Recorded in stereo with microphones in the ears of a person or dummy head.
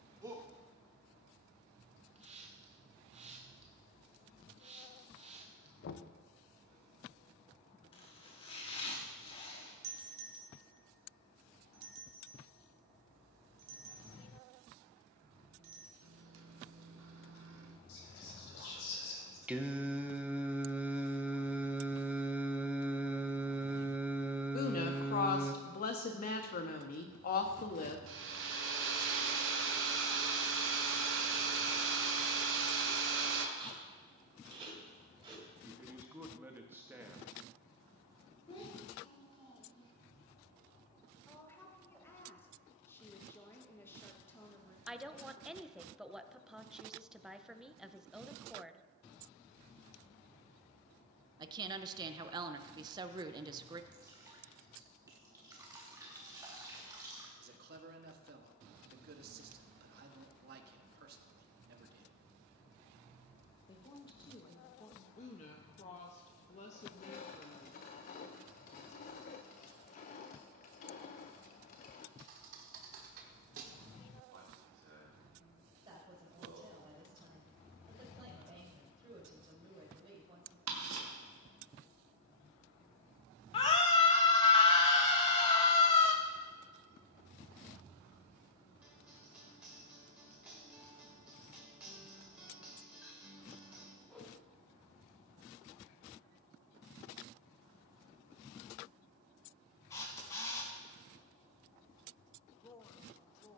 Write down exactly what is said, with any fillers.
Do Una crossed blessed matrimony off the lip. If it is good, let it stand. Oh, how can you ask? She rejoined in a sharp tone of reproach. I don't want anything but what Papa chooses to buy for me of his own accord. I can't understand how Eleanor could be so rude and disagree. He's a clever enough fellow, a good assistant, but I don't like him personally. Never did. They formed two an important. Una crossed blessed matrimony. That was an old tale by this time. The flame of anger threw it into lurid relief once more. Roar, roar.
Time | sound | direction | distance
0.2 | a shout | 25° right (ahead or behind) | 1.5 m
2.1 | a hiss | 40° right (ahead or behind) | 0.8 m
5.8 | knocking | 65° left (ahead or behind) | 0.7 m
7.9 | chopping | 25° left (ahead or behind) | 1.2 m
9.8 | a doorbell | 45° right (ahead or behind) | 2.5 m
16.0 | a microwave | 70° right (ahead or behind) | 0.9 m
17.9 | whispering | 75° left (ahead or behind) | 5 m
19.5 | singing | centre (ahead or behind) | 0.7 m
24.5 | a woman speaking | 40° left (ahead or behind) | 1.3 m
28.1 | a hair dryer | 65° right (ahead or behind) | 1.4 m
33.6 | chewing | 20° right (ahead or behind) | 5 m
35.6 | a man speaking | 15° right (ahead or behind) | 1.1 m
38.5 | a child speaking | 40° left (ahead or behind) | 3.5 m
41.3 | a woman speaking | 20° left (ahead or behind) | 1.2 m
44.9 | a woman speaking | 5° left (ahead or behind) | 0.6 m
51.4 | a woman speaking | 15° right (ahead or behind) | 0.6 m
53.9 | dripping | 25° right (ahead or behind) | 1.8 m
57.4 | a man speaking | 50° right (ahead or behind) | 1.1 m
63.7 | a woman speaking | 20° left (ahead or behind) | 0.9 m
65.2 | a woman speaking | 40° left (ahead or behind) | 0.8 m
66.7 | crushing | 35° left (ahead or behind) | 0.5 m
72.2 | a thud | 45° right (ahead or behind) | 1.2 m
74.3 | a man speaking | 85° right | 4.5 m
75.8 | a woman speaking | 20° right (ahead or behind) | 5.5 m
80.7 | ticking | 85° right | 1.8 m
83.5 | a scream | 30° left (ahead or behind) | 1.4 m
88.8 | a guitar | 5° right (ahead or behind) | 1.6 m
94.1 | a whoosh | centre (ahead or behind) | 2.5 m
99.9 | a camera shutter | 25° left (ahead or behind) | 3 m
102.6 | a woman speaking | 15° left (ahead or behind) | 1.1 m